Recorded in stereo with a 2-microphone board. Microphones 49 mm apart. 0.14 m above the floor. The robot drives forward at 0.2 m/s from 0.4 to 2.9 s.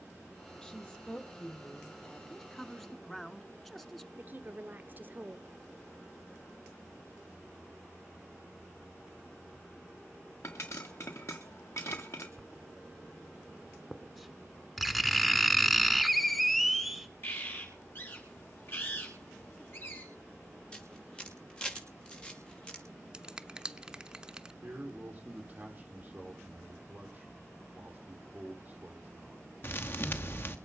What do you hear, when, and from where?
0.6 s a woman speaking: 10° left (ahead or behind), 5 m
2.3 s a man speaking: 5° left (ahead or behind), 1.1 m
4.2 s a woman speaking: 35° right (ahead or behind), 1.6 m
10.4 s a pop: 55° left (ahead or behind), 3 m
12.4 s writing: centre (ahead or behind), 1.8 m
17.2 s a bird: 45° left (ahead or behind), 7 m
20.7 s a camera shutter: 20° left (ahead or behind), 5.5 m
23.1 s a finger snap: 15° right (ahead or behind), 0.9 m
24.6 s a man speaking: 30° right (ahead or behind), 6 m
29.6 s a thud: 45° left (ahead or behind), 2.5 m